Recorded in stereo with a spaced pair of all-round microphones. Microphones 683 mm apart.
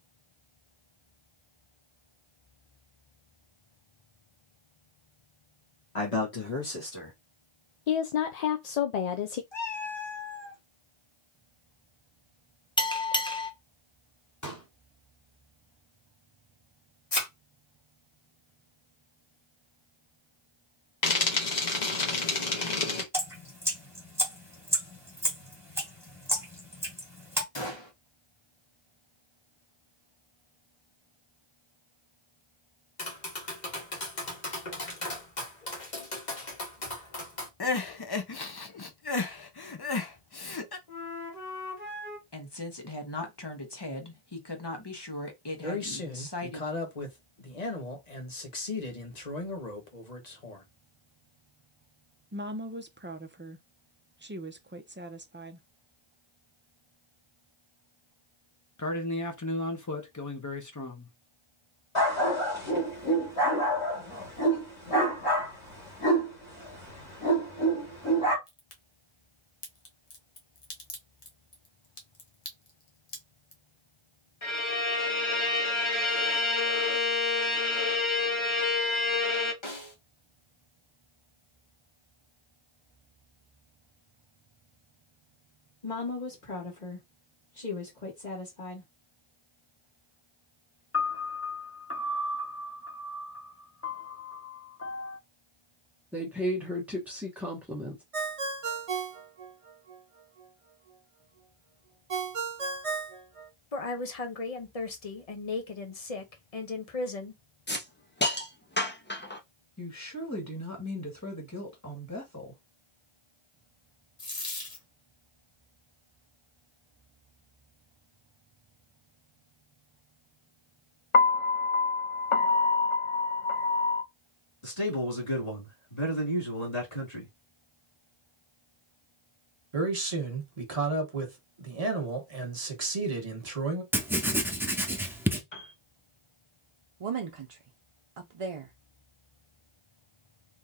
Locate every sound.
6.0 s a man speaking: 65° left (ahead or behind), 1.3 m; by 7.1 s 30° left (ahead or behind), 1.8 m
7.9 s a woman speaking: 65° left (ahead or behind), 0.6 m
9.5 s a cat meowing: 40° left (ahead or behind), 1.1 m
12.8 s a bell: 5° left (ahead or behind), 0.6 m
14.4 s a pop: 25° left (ahead or behind), 2.0 m
17.1 s a thud: 70° left (ahead or behind), 1.4 m
21.0 s frying: 70° left (ahead or behind), 1.3 m
23.1 s dripping: 5° right (ahead or behind), 1.6 m
27.6 s a gunshot: 40° left (ahead or behind), 1.3 m
33.0 s tapping: 85° left, 1.5 m
37.6 s crying: 35° left (ahead or behind), 0.6 m
40.9 s a flute: 65° left (ahead or behind), 1.4 m
42.3 s a woman speaking: 35° left (ahead or behind), 1.1 m
45.6 s a man speaking: 70° left (ahead or behind), 1.3 m
52.3 s a woman speaking: 15° right (ahead or behind), 0.6 m
58.8 s a man speaking: 25° left (ahead or behind), 0.7 m
62.0 s a dog barking: 45° left (ahead or behind), 2 m
68.5 s a crack: 60° left (ahead or behind), 1.1 m
74.4 s a violin: 40° left (ahead or behind), 1.1 m
79.6 s a snare drum: 40° left (ahead or behind), 1.4 m
85.8 s a woman speaking: 80° left, 1.7 m
90.9 s a piano: 20° left (ahead or behind), 0.6 m
96.1 s a woman speaking: centre (ahead or behind), 1.1 m
98.1 s a ringtone: 50° right (ahead or behind), 0.8 m
103.7 s a woman speaking: 55° left (ahead or behind), 0.9 m
107.7 s a hiss: 15° left (ahead or behind), 0.7 m
109.8 s a woman speaking: 25° left (ahead or behind), 2.0 m
114.2 s a dropped coin: 45° left (ahead or behind), 1.4 m
121.1 s a piano: 50° left (ahead or behind), 0.6 m
124.6 s a man speaking: 65° left (ahead or behind), 2.5 m
129.7 s a man speaking: 55° right (ahead or behind), 1.3 m
133.9 s writing: 5° right (ahead or behind), 0.6 m
135.5 s a piano: 40° left (ahead or behind), 1.1 m
137.0 s a woman speaking: 55° right (ahead or behind), 0.6 m